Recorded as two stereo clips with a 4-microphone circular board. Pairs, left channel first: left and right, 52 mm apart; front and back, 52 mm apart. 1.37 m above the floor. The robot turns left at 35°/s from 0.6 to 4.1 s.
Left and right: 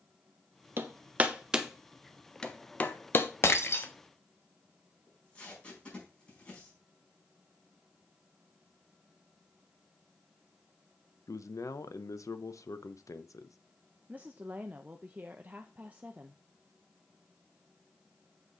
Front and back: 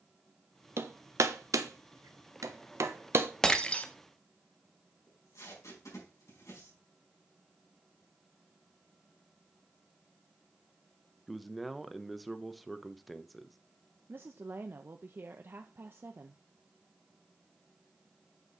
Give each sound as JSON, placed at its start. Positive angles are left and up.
{"t": 0.8, "sound": "hammering", "azimuth_deg": -135, "distance_m": 1.0}
{"t": 3.4, "sound": "breaking glass", "azimuth_deg": 75, "distance_m": 1.0}
{"t": 5.1, "sound": "tape being pulled", "azimuth_deg": 25, "distance_m": 5.0}
{"t": 11.3, "sound": "a man speaking", "azimuth_deg": 90, "distance_m": 0.8}
{"t": 14.1, "sound": "a woman speaking", "azimuth_deg": -145, "distance_m": 0.6}